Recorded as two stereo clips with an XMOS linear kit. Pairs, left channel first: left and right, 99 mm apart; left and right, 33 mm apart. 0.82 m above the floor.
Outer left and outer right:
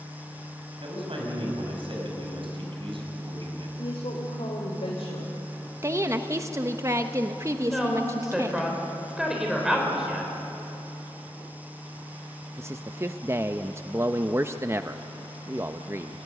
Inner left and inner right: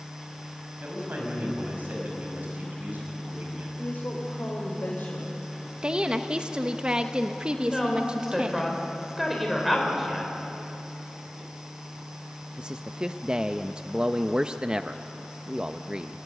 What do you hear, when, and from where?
0.8 s a man speaking: 60° right (ahead or behind), 6 m
3.8 s a woman speaking: 80° left, 3.5 m
5.8 s a woman speaking: 30° right (ahead or behind), 0.9 m
7.7 s a woman speaking: 5° right (ahead or behind), 4 m
12.6 s a man speaking: 30° right (ahead or behind), 0.5 m